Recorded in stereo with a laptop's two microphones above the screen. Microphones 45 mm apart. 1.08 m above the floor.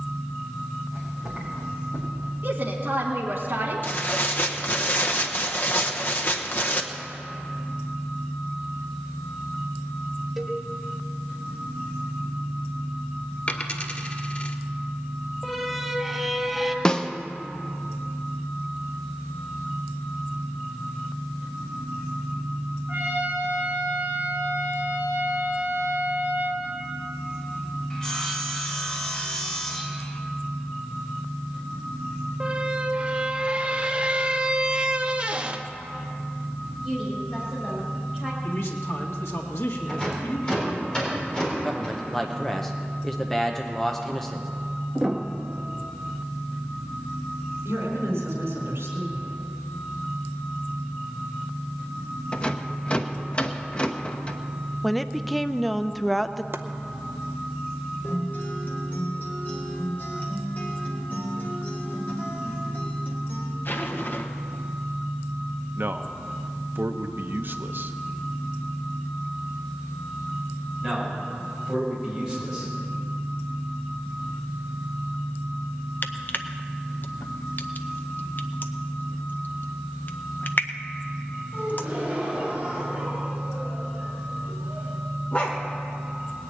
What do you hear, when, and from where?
0.9 s footsteps: 10° right (ahead or behind), 4.5 m; by 2.3 s centre (ahead or behind), 5 m
2.4 s a woman speaking: 60° right (ahead or behind), 1.7 m
3.8 s tearing paper: 50° left (ahead or behind), 1.0 m
10.4 s a cowbell: 5° right (ahead or behind), 0.9 m
13.5 s a dropped coin: 35° left (ahead or behind), 1.6 m
15.4 s a squeak: 5° right (ahead or behind), 1.4 m
16.9 s a snare drum: 20° left (ahead or behind), 0.6 m
22.9 s a trumpet: 35° right (ahead or behind), 4.5 m
27.9 s sawing: 20° left (ahead or behind), 1.3 m
32.4 s a squeak: 30° right (ahead or behind), 0.6 m
36.8 s a woman speaking: centre (ahead or behind), 4 m
38.4 s a man speaking: 80° left, 2 m
39.9 s a rattle: 20° left (ahead or behind), 4 m
41.6 s a man speaking: 10° left (ahead or behind), 0.7 m
45.0 s a piano: 10° right (ahead or behind), 0.8 m
47.6 s a woman speaking: 80° right, 3.5 m
52.3 s a rattle: 30° left (ahead or behind), 0.9 m
54.8 s a woman speaking: 5° left (ahead or behind), 0.5 m
56.5 s chopping: 60° right (ahead or behind), 0.7 m
58.0 s a guitar: 45° left (ahead or behind), 2 m
63.6 s a zipper: 50° left (ahead or behind), 0.9 m
65.8 s a man speaking: 50° right (ahead or behind), 0.9 m
70.8 s a man speaking: centre (ahead or behind), 7 m
76.0 s crushing: 45° left (ahead or behind), 0.6 m
81.5 s a gasp: 20° right (ahead or behind), 5 m
85.3 s a dog barking: 30° left (ahead or behind), 1.5 m